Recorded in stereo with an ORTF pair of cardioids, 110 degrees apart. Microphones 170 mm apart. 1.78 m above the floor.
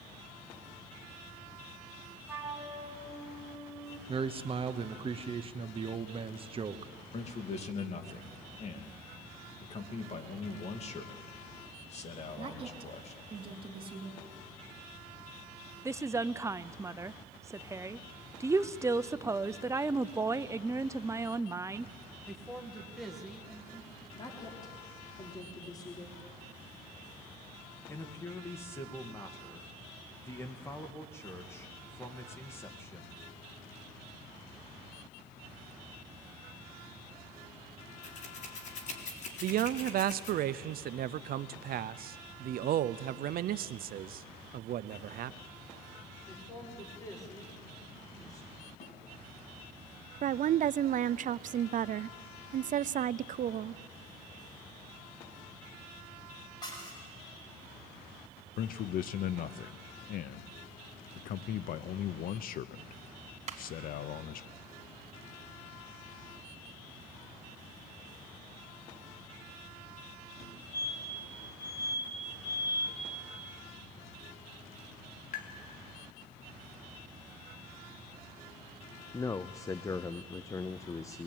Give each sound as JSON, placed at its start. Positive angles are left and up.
{"t": 2.3, "sound": "a flute", "azimuth_deg": -15, "distance_m": 2.5}
{"t": 4.1, "sound": "a man speaking", "azimuth_deg": -35, "distance_m": 1.0}
{"t": 7.1, "sound": "a man speaking", "azimuth_deg": 40, "distance_m": 2.5}
{"t": 12.4, "sound": "a woman speaking", "azimuth_deg": -30, "distance_m": 4.0}
{"t": 15.8, "sound": "a woman speaking", "azimuth_deg": -15, "distance_m": 0.7}
{"t": 22.3, "sound": "a man speaking", "azimuth_deg": 0, "distance_m": 2.0}
{"t": 24.1, "sound": "a woman speaking", "azimuth_deg": 25, "distance_m": 3.5}
{"t": 27.9, "sound": "a man speaking", "azimuth_deg": 15, "distance_m": 1.7}
{"t": 38.0, "sound": "scissors", "azimuth_deg": 45, "distance_m": 4.0}
{"t": 39.4, "sound": "a man speaking", "azimuth_deg": -60, "distance_m": 0.7}
{"t": 46.3, "sound": "a man speaking", "azimuth_deg": 20, "distance_m": 7.5}
{"t": 48.8, "sound": "a snare drum", "azimuth_deg": 45, "distance_m": 6.5}
{"t": 50.2, "sound": "a woman speaking", "azimuth_deg": -50, "distance_m": 0.5}
{"t": 56.6, "sound": "dishes clattering", "azimuth_deg": 25, "distance_m": 6.0}
{"t": 58.6, "sound": "a man speaking", "azimuth_deg": 60, "distance_m": 0.8}
{"t": 63.5, "sound": "a clap", "azimuth_deg": -40, "distance_m": 2.5}
{"t": 70.4, "sound": "a fire alarm", "azimuth_deg": 65, "distance_m": 7.0}
{"t": 75.3, "sound": "tapping", "azimuth_deg": 60, "distance_m": 2.5}
{"t": 79.1, "sound": "a man speaking", "azimuth_deg": 20, "distance_m": 0.6}